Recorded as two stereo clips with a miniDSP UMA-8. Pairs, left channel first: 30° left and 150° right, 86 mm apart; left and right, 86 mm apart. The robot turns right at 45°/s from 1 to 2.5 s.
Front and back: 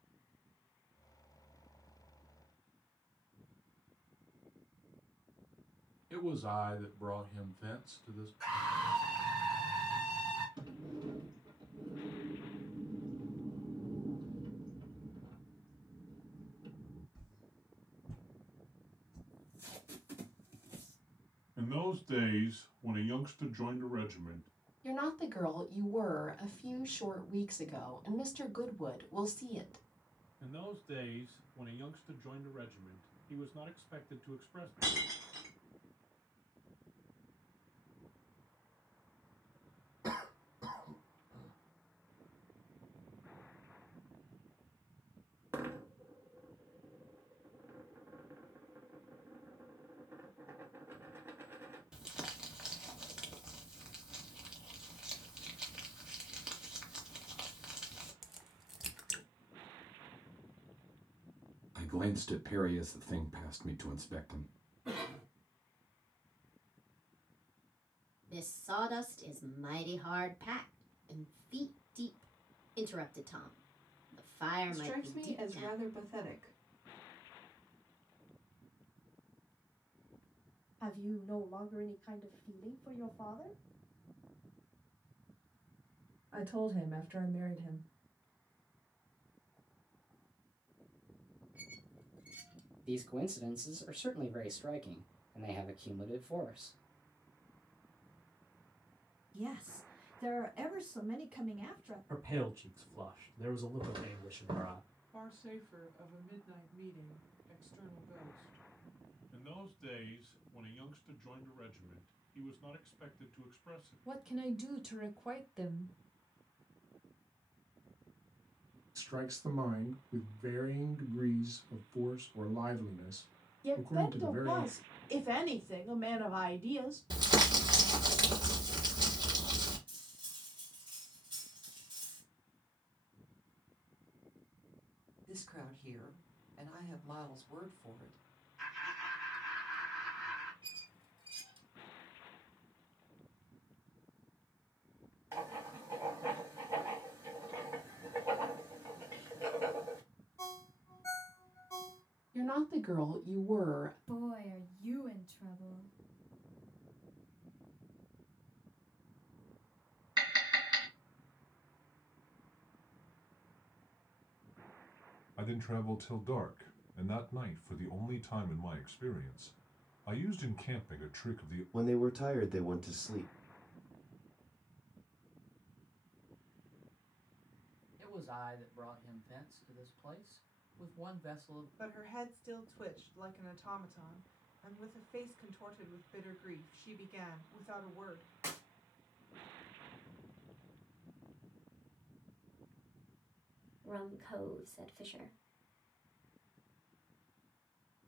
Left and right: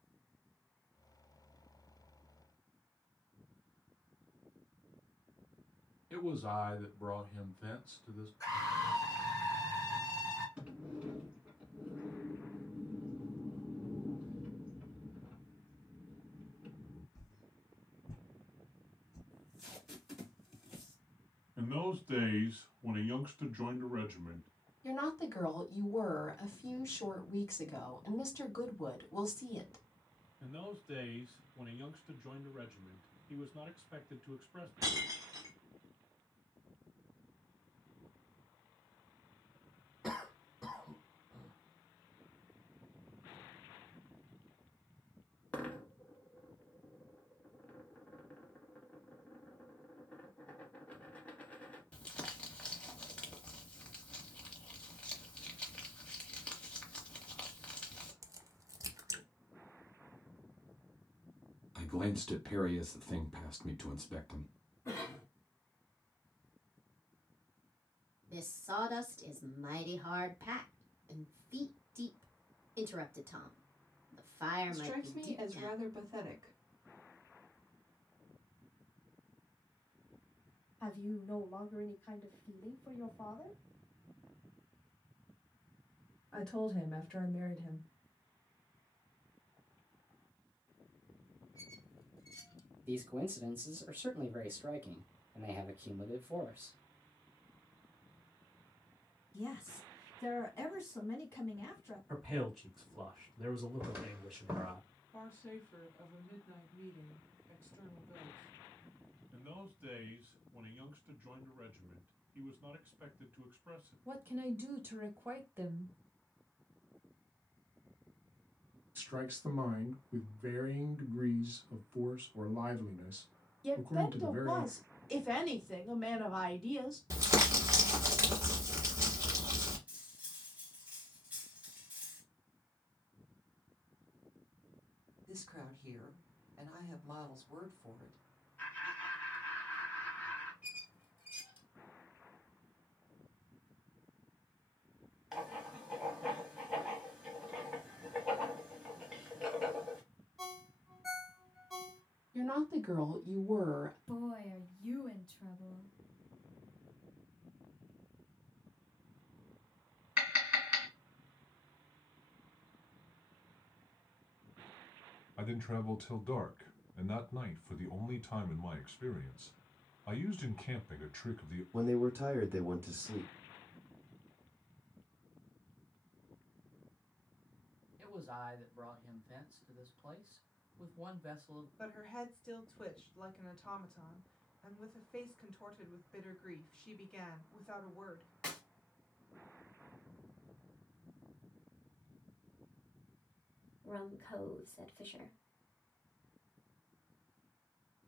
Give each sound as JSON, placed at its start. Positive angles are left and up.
{"t": 6.1, "sound": "a man speaking", "azimuth_deg": 140, "distance_m": 1.7}
{"t": 8.4, "sound": "a scream", "azimuth_deg": 130, "distance_m": 1.9}
{"t": 10.6, "sound": "a sliding door", "azimuth_deg": -165, "distance_m": 1.0}
{"t": 17.1, "sound": "a whoosh", "azimuth_deg": 130, "distance_m": 1.8}
{"t": 19.3, "sound": "tape being pulled", "azimuth_deg": -175, "distance_m": 1.8}
{"t": 21.6, "sound": "a man speaking", "azimuth_deg": -150, "distance_m": 1.2}
{"t": 24.8, "sound": "a woman speaking", "azimuth_deg": 95, "distance_m": 1.1}
{"t": 30.4, "sound": "a man speaking", "azimuth_deg": -165, "distance_m": 1.6}
{"t": 34.8, "sound": "breaking glass", "azimuth_deg": -115, "distance_m": 0.9}
{"t": 40.0, "sound": "a cough", "azimuth_deg": -175, "distance_m": 1.7}
{"t": 45.5, "sound": "a dropped coin", "azimuth_deg": 160, "distance_m": 0.8}
{"t": 51.9, "sound": "crumpling", "azimuth_deg": 145, "distance_m": 0.9}
{"t": 58.2, "sound": "a crack", "azimuth_deg": -65, "distance_m": 0.6}
{"t": 61.8, "sound": "a man speaking", "azimuth_deg": 175, "distance_m": 1.7}
{"t": 64.8, "sound": "a cough", "azimuth_deg": 125, "distance_m": 2.0}
{"t": 68.3, "sound": "a woman speaking", "azimuth_deg": -115, "distance_m": 1.3}
{"t": 74.7, "sound": "a woman speaking", "azimuth_deg": -105, "distance_m": 1.3}
{"t": 80.8, "sound": "a woman speaking", "azimuth_deg": 85, "distance_m": 1.3}
{"t": 86.3, "sound": "a woman speaking", "azimuth_deg": 165, "distance_m": 1.5}
{"t": 91.5, "sound": "a squeak", "azimuth_deg": 135, "distance_m": 0.7}
{"t": 92.9, "sound": "a man speaking", "azimuth_deg": -90, "distance_m": 1.3}
{"t": 99.3, "sound": "a woman speaking", "azimuth_deg": 140, "distance_m": 1.9}
{"t": 102.1, "sound": "a man speaking", "azimuth_deg": 180, "distance_m": 2.0}
{"t": 103.8, "sound": "footsteps", "azimuth_deg": -165, "distance_m": 1.6}
{"t": 105.1, "sound": "a woman speaking", "azimuth_deg": 140, "distance_m": 1.4}
{"t": 109.3, "sound": "a man speaking", "azimuth_deg": -50, "distance_m": 1.2}
{"t": 114.0, "sound": "a woman speaking", "azimuth_deg": -75, "distance_m": 1.0}
{"t": 119.0, "sound": "a man speaking", "azimuth_deg": -145, "distance_m": 1.4}
{"t": 123.6, "sound": "a woman speaking", "azimuth_deg": 180, "distance_m": 1.7}
{"t": 127.1, "sound": "crumpling", "azimuth_deg": -140, "distance_m": 1.3}
{"t": 129.9, "sound": "cutlery clinking", "azimuth_deg": -165, "distance_m": 1.9}
{"t": 135.3, "sound": "a woman speaking", "azimuth_deg": -110, "distance_m": 1.8}
{"t": 138.6, "sound": "laughter", "azimuth_deg": 125, "distance_m": 1.3}
{"t": 140.6, "sound": "a squeak", "azimuth_deg": -160, "distance_m": 1.8}
{"t": 145.3, "sound": "writing", "azimuth_deg": -170, "distance_m": 1.0}
{"t": 150.4, "sound": "a ringtone", "azimuth_deg": 0, "distance_m": 0.7}
{"t": 152.3, "sound": "a woman speaking", "azimuth_deg": -110, "distance_m": 1.0}
{"t": 154.1, "sound": "a woman speaking", "azimuth_deg": 155, "distance_m": 1.1}
{"t": 160.2, "sound": "tapping", "azimuth_deg": -160, "distance_m": 2.0}
{"t": 165.4, "sound": "a man speaking", "azimuth_deg": 30, "distance_m": 1.2}
{"t": 171.7, "sound": "a man speaking", "azimuth_deg": -85, "distance_m": 1.4}
{"t": 178.0, "sound": "a man speaking", "azimuth_deg": -150, "distance_m": 1.2}
{"t": 181.8, "sound": "a woman speaking", "azimuth_deg": 165, "distance_m": 1.0}
{"t": 188.4, "sound": "a clap", "azimuth_deg": 165, "distance_m": 1.5}
{"t": 193.8, "sound": "a woman speaking", "azimuth_deg": 125, "distance_m": 1.2}